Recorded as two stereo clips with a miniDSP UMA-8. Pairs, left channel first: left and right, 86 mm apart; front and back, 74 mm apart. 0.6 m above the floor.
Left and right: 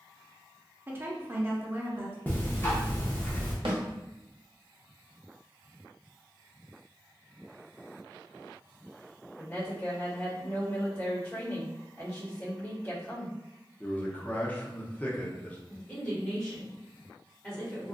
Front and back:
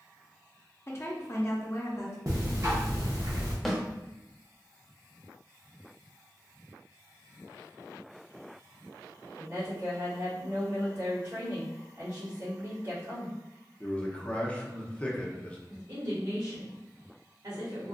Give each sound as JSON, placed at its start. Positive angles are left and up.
{"t": 0.9, "sound": "a woman speaking", "azimuth_deg": -35, "distance_m": 0.7}
{"t": 2.3, "sound": "ticking", "azimuth_deg": 150, "distance_m": 0.9}
{"t": 3.6, "sound": "a snare drum", "azimuth_deg": -90, "distance_m": 0.8}
{"t": 9.4, "sound": "a woman speaking", "azimuth_deg": 160, "distance_m": 1.7}
{"t": 13.8, "sound": "a man speaking", "azimuth_deg": 50, "distance_m": 0.6}
{"t": 15.7, "sound": "a woman speaking", "azimuth_deg": 170, "distance_m": 1.8}